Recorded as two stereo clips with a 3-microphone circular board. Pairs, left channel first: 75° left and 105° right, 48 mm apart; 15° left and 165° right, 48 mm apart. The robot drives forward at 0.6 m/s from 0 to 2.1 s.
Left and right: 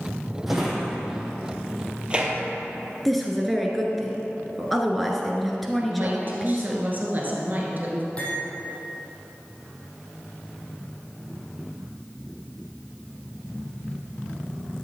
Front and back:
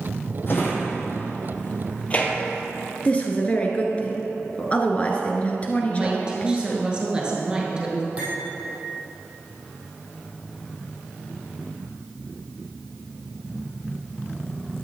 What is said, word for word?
This was a very good thing, for otherwise they would have torn each other to pieces. It was a lesson like to.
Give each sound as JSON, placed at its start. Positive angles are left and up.
{"t": 0.5, "sound": "a drawer", "azimuth_deg": -20, "distance_m": 2.0}
{"t": 3.0, "sound": "a woman speaking", "azimuth_deg": -15, "distance_m": 1.3}
{"t": 5.8, "sound": "a woman speaking", "azimuth_deg": -105, "distance_m": 1.7}
{"t": 8.2, "sound": "cutlery clinking", "azimuth_deg": 135, "distance_m": 2.5}